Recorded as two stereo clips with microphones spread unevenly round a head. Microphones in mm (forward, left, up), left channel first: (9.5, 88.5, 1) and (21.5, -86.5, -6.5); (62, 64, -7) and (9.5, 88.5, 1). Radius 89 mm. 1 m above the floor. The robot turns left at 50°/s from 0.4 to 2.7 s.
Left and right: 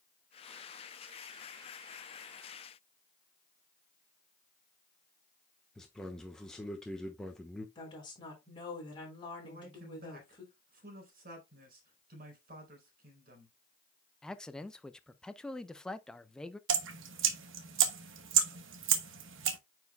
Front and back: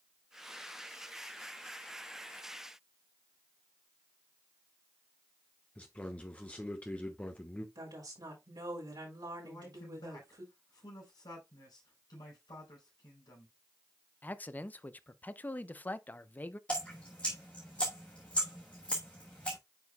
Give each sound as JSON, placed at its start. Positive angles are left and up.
{"t": 5.8, "sound": "a man speaking", "azimuth_deg": 5, "distance_m": 0.9}
{"t": 7.8, "sound": "a woman speaking", "azimuth_deg": 160, "distance_m": 4.0}
{"t": 9.4, "sound": "a man speaking", "azimuth_deg": -45, "distance_m": 4.0}
{"t": 14.2, "sound": "a man speaking", "azimuth_deg": 5, "distance_m": 0.5}
{"t": 16.7, "sound": "dripping", "azimuth_deg": -105, "distance_m": 1.0}